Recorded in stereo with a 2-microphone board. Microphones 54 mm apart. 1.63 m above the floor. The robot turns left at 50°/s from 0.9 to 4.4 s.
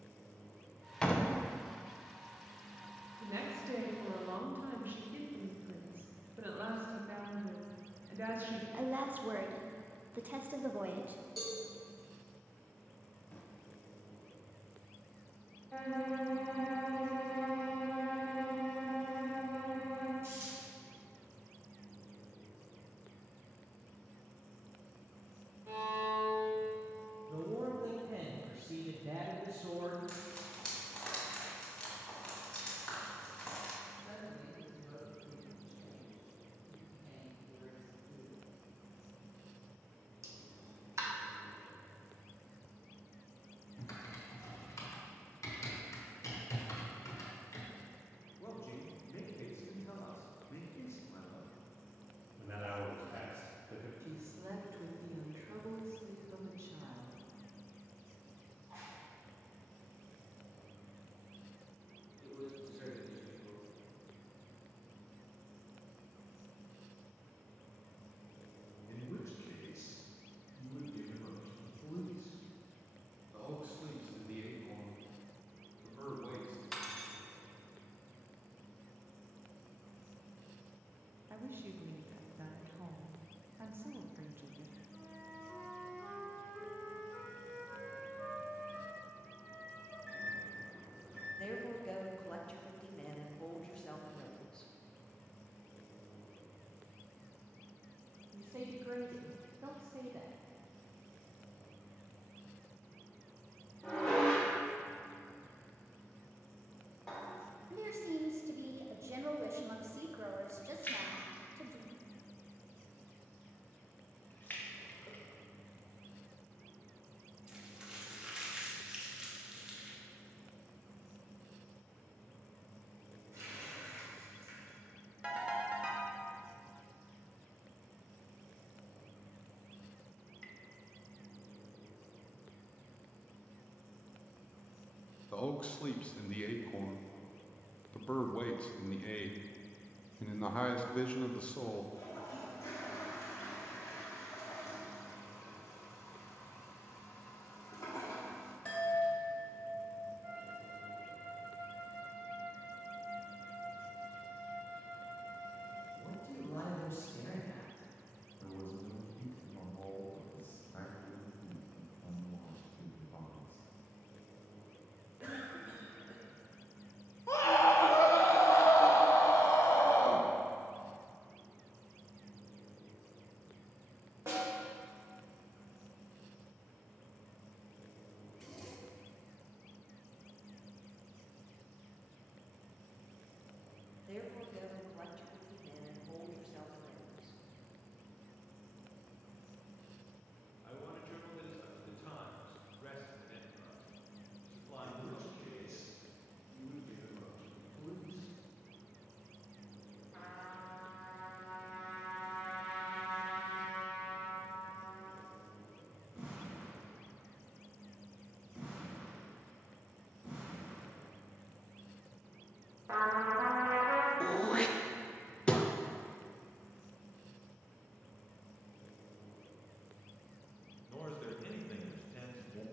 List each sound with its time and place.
1.0 s a door slam: 15° left (ahead or behind), 0.7 m; by 1.4 s 30° left (ahead or behind), 0.7 m
3.2 s a woman speaking: 75° right, 1.0 m; by 8.6 s 135° right, 1.0 m
8.7 s a woman speaking: 35° right (ahead or behind), 0.5 m
11.4 s a cowbell: 5° right (ahead or behind), 2 m
13.3 s a drawer: 25° left (ahead or behind), 0.8 m
15.7 s a violin: 15° left (ahead or behind), 1.4 m
20.2 s a dropped coin: 55° right (ahead or behind), 2.5 m
25.7 s a violin: 45° right (ahead or behind), 1.8 m
27.3 s a man speaking: 65° right (ahead or behind), 0.8 m
30.1 s frying: 15° left (ahead or behind), 1.8 m
33.9 s a woman speaking: 20° right (ahead or behind), 1.9 m
40.2 s a pop: 70° right (ahead or behind), 0.9 m
43.8 s typing on a keyboard: 70° left (ahead or behind), 1.3 m
48.4 s a man speaking: 55° left (ahead or behind), 1.0 m
52.4 s a man speaking: 50° right (ahead or behind), 1.1 m
54.0 s a woman speaking: 60° right (ahead or behind), 1.1 m
58.6 s a crack: 55° right (ahead or behind), 2.5 m
62.2 s a man speaking: 5° right (ahead or behind), 1.5 m
68.9 s a man speaking: 65° left (ahead or behind), 1.0 m
73.3 s a man speaking: 30° right (ahead or behind), 1.6 m
76.7 s cutlery clinking: 5° left (ahead or behind), 0.7 m
81.3 s a woman speaking: 45° right (ahead or behind), 0.6 m
84.9 s a flute: 25° right (ahead or behind), 2 m
90.1 s a microwave: 15° right (ahead or behind), 1.7 m
91.4 s a woman speaking: 15° left (ahead or behind), 0.9 m
98.3 s a woman speaking: 50° right (ahead or behind), 0.6 m
103.8 s dishes clattering: 5° left (ahead or behind), 1.8 m
107.7 s a woman speaking: 60° right (ahead or behind), 0.8 m
110.8 s a splash: 35° left (ahead or behind), 0.8 m
117.5 s crumpling: 15° right (ahead or behind), 1.1 m
123.3 s a running tap: 65° right (ahead or behind), 1.6 m
125.2 s a ringtone: 25° right (ahead or behind), 1.1 m
130.4 s tapping: 15° left (ahead or behind), 0.5 m
135.3 s a man speaking: 20° left (ahead or behind), 0.5 m
141.9 s a toilet flushing: 80° left, 1.5 m
148.7 s a chime: 20° left (ahead or behind), 1.8 m
150.2 s a flute: 80° right, 1.8 m
156.0 s a man speaking: 45° left (ahead or behind), 1.2 m
158.4 s a man speaking: 40° left (ahead or behind), 1.3 m
165.2 s a cough: 35° right (ahead or behind), 1.9 m
167.3 s a scream: 65° left (ahead or behind), 0.8 m
174.3 s a snare drum: 55° right (ahead or behind), 2 m
178.3 s a zipper: 5° left (ahead or behind), 0.7 m
184.1 s a woman speaking: 10° right (ahead or behind), 1.0 m
190.6 s a man speaking: 30° left (ahead or behind), 1.1 m
194.8 s a man speaking: 65° right (ahead or behind), 2.5 m
200.1 s a trumpet: 5° right (ahead or behind), 2 m
206.2 s an explosion: 30° right (ahead or behind), 2 m
212.9 s a trumpet: 60° right (ahead or behind), 1.0 m
214.2 s throat clearing: 15° left (ahead or behind), 0.5 m
220.9 s a man speaking: 25° left (ahead or behind), 1.0 m